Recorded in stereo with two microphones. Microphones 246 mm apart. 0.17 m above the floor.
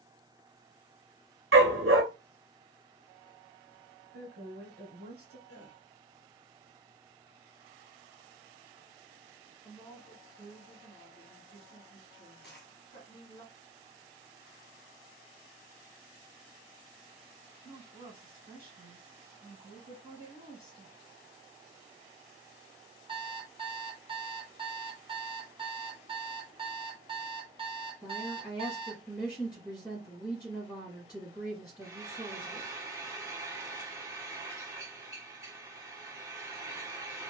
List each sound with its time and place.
1.5 s a dog barking: 60° right (ahead or behind), 0.9 m
4.1 s a woman speaking: 45° right (ahead or behind), 1.3 m
5.5 s a gasp: 75° left (ahead or behind), 1.7 m
9.6 s a woman speaking: 20° left (ahead or behind), 1.6 m
12.4 s a dropped coin: 45° left (ahead or behind), 1.1 m
17.6 s a woman speaking: 25° right (ahead or behind), 1.5 m
23.1 s an alarm clock: 25° right (ahead or behind), 0.6 m
28.0 s a woman speaking: 15° left (ahead or behind), 1.2 m
31.8 s frying: 15° right (ahead or behind), 0.9 m